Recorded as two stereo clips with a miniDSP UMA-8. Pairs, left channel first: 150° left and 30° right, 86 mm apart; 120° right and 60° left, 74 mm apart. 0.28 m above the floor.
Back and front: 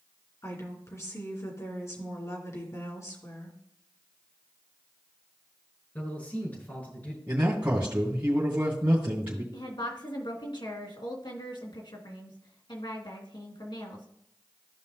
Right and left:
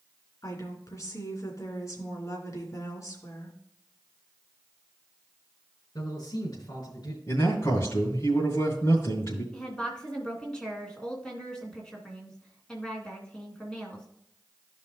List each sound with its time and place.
0.4 s a woman speaking: 160° right, 3 m
6.0 s a man speaking: 145° right, 3.5 m
7.3 s a man speaking: 100° right, 3 m
9.5 s a woman speaking: 160° left, 3 m